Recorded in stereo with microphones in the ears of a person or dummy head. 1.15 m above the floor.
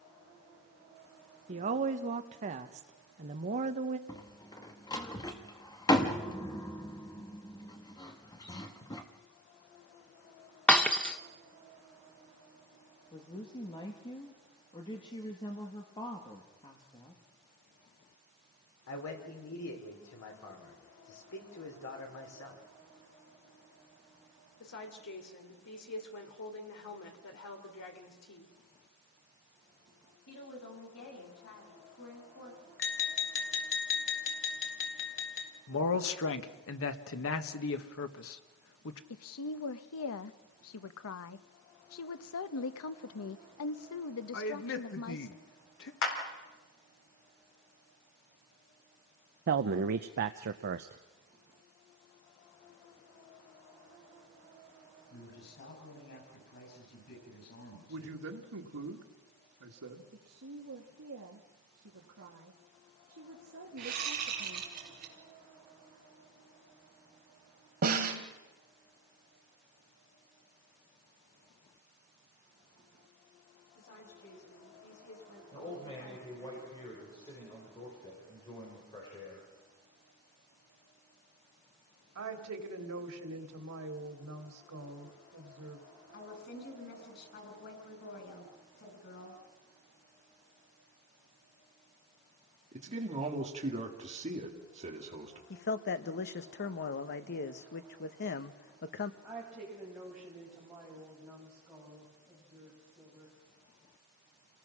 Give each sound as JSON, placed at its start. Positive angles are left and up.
{"t": 1.5, "sound": "a woman speaking", "side_deg": -35, "distance_m": 1.1}
{"t": 4.1, "sound": "a door slam", "side_deg": 15, "distance_m": 1.4}
{"t": 10.7, "sound": "breaking glass", "side_deg": 5, "distance_m": 1.0}
{"t": 13.1, "sound": "a woman speaking", "side_deg": 20, "distance_m": 1.9}
{"t": 18.9, "sound": "a man speaking", "side_deg": 85, "distance_m": 4.5}
{"t": 24.6, "sound": "a woman speaking", "side_deg": 70, "distance_m": 3.5}
{"t": 30.3, "sound": "a woman speaking", "side_deg": 60, "distance_m": 6.5}
{"t": 32.8, "sound": "tapping", "side_deg": 70, "distance_m": 2.5}
{"t": 35.7, "sound": "a man speaking", "side_deg": 70, "distance_m": 1.4}
{"t": 39.1, "sound": "a woman speaking", "side_deg": 80, "distance_m": 0.9}
{"t": 44.3, "sound": "a man speaking", "side_deg": 65, "distance_m": 1.3}
{"t": 46.0, "sound": "a clap", "side_deg": 65, "distance_m": 4.0}
{"t": 49.5, "sound": "a man speaking", "side_deg": -50, "distance_m": 0.6}
{"t": 55.1, "sound": "a man speaking", "side_deg": 65, "distance_m": 8.0}
{"t": 57.9, "sound": "a man speaking", "side_deg": -75, "distance_m": 1.9}
{"t": 60.1, "sound": "a woman speaking", "side_deg": -65, "distance_m": 2.0}
{"t": 63.8, "sound": "a whoosh", "side_deg": -40, "distance_m": 3.0}
{"t": 67.8, "sound": "a snare drum", "side_deg": -50, "distance_m": 2.0}
{"t": 73.8, "sound": "a woman speaking", "side_deg": 70, "distance_m": 10.0}
{"t": 75.5, "sound": "a man speaking", "side_deg": 20, "distance_m": 5.5}
{"t": 82.2, "sound": "a woman speaking", "side_deg": -85, "distance_m": 3.0}
{"t": 86.1, "sound": "a woman speaking", "side_deg": 55, "distance_m": 6.0}
{"t": 92.7, "sound": "a man speaking", "side_deg": -30, "distance_m": 2.0}
{"t": 95.5, "sound": "a man speaking", "side_deg": 50, "distance_m": 1.0}
{"t": 99.2, "sound": "a woman speaking", "side_deg": -5, "distance_m": 8.0}